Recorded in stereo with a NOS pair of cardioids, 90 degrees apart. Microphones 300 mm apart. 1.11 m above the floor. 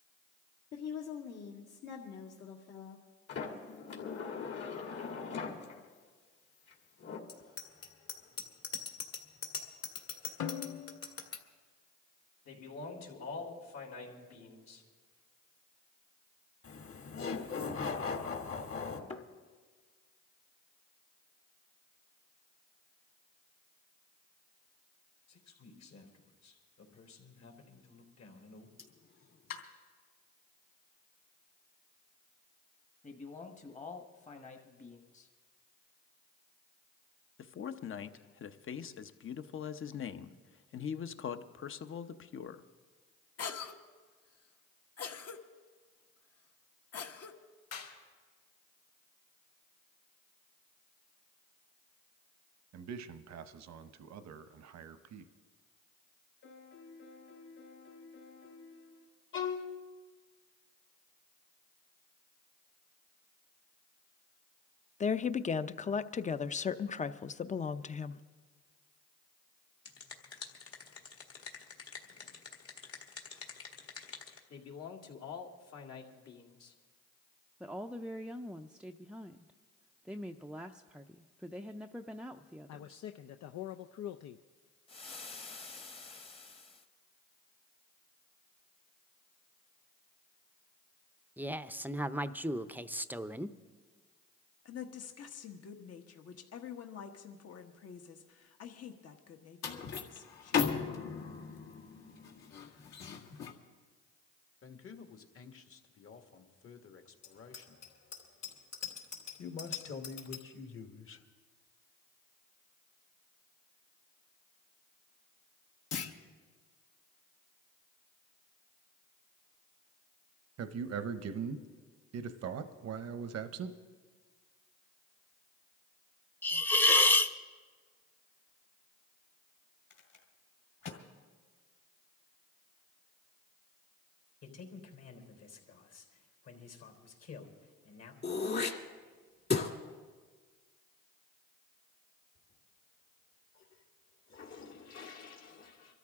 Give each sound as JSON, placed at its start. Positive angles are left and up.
{"t": 0.7, "sound": "a woman speaking", "azimuth_deg": 65, "distance_m": 2.0}
{"t": 3.3, "sound": "a sliding door", "azimuth_deg": 55, "distance_m": 2.5}
{"t": 7.3, "sound": "a bicycle bell", "azimuth_deg": 50, "distance_m": 2.0}
{"t": 10.4, "sound": "a snare drum", "azimuth_deg": 50, "distance_m": 1.7}
{"t": 12.4, "sound": "a man speaking", "azimuth_deg": 70, "distance_m": 4.0}
{"t": 16.6, "sound": "laughter", "azimuth_deg": 50, "distance_m": 2.5}
{"t": 19.1, "sound": "a thud", "azimuth_deg": 25, "distance_m": 1.3}
{"t": 25.3, "sound": "a man speaking", "azimuth_deg": 65, "distance_m": 4.0}
{"t": 28.8, "sound": "a pop", "azimuth_deg": 50, "distance_m": 3.5}
{"t": 33.0, "sound": "a man speaking", "azimuth_deg": 25, "distance_m": 1.3}
{"t": 37.4, "sound": "a man speaking", "azimuth_deg": 45, "distance_m": 0.9}
{"t": 43.4, "sound": "a cough", "azimuth_deg": 55, "distance_m": 1.7}
{"t": 47.7, "sound": "a clap", "azimuth_deg": 65, "distance_m": 4.0}
{"t": 52.7, "sound": "a man speaking", "azimuth_deg": -70, "distance_m": 1.0}
{"t": 56.4, "sound": "a piano", "azimuth_deg": 45, "distance_m": 3.5}
{"t": 59.3, "sound": "a violin", "azimuth_deg": 40, "distance_m": 1.7}
{"t": 65.0, "sound": "a woman speaking", "azimuth_deg": 25, "distance_m": 0.7}
{"t": 69.8, "sound": "a finger snap", "azimuth_deg": 50, "distance_m": 2.0}
{"t": 74.5, "sound": "a man speaking", "azimuth_deg": 60, "distance_m": 2.5}
{"t": 77.6, "sound": "a woman speaking", "azimuth_deg": -5, "distance_m": 0.5}
{"t": 82.7, "sound": "a man speaking", "azimuth_deg": 65, "distance_m": 0.6}
{"t": 84.9, "sound": "frying", "azimuth_deg": 20, "distance_m": 1.1}
{"t": 91.4, "sound": "a woman speaking", "azimuth_deg": -5, "distance_m": 0.6}
{"t": 94.7, "sound": "a woman speaking", "azimuth_deg": 60, "distance_m": 1.5}
{"t": 99.6, "sound": "a door slam", "azimuth_deg": 65, "distance_m": 2.0}
{"t": 104.6, "sound": "a man speaking", "azimuth_deg": 50, "distance_m": 1.9}
{"t": 107.2, "sound": "a bicycle bell", "azimuth_deg": 60, "distance_m": 4.0}
{"t": 109.4, "sound": "a man speaking", "azimuth_deg": 45, "distance_m": 1.6}
{"t": 115.9, "sound": "a clunk", "azimuth_deg": 60, "distance_m": 1.3}
{"t": 120.6, "sound": "a man speaking", "azimuth_deg": -65, "distance_m": 0.9}
{"t": 126.4, "sound": "a hiss", "azimuth_deg": 5, "distance_m": 0.7}
{"t": 129.9, "sound": "a rattle", "azimuth_deg": 45, "distance_m": 2.5}
{"t": 134.4, "sound": "a man speaking", "azimuth_deg": 60, "distance_m": 4.0}
{"t": 138.2, "sound": "throat clearing", "azimuth_deg": 35, "distance_m": 2.0}
{"t": 142.3, "sound": "a toilet flushing", "azimuth_deg": 65, "distance_m": 2.5}